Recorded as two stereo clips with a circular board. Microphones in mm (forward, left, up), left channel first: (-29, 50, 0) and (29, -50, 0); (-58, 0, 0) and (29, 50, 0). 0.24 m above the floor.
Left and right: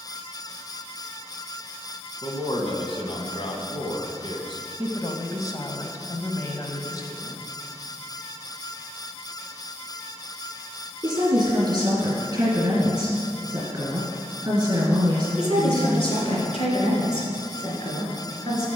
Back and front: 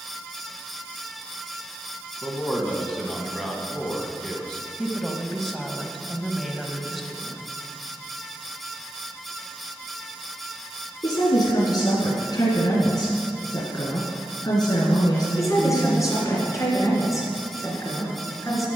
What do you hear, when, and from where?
2.2 s a man speaking: 130° left, 1.6 m
4.8 s a woman speaking: 125° left, 1.2 m
11.0 s a woman speaking: 115° right, 2.5 m
15.4 s a woman speaking: 155° left, 3 m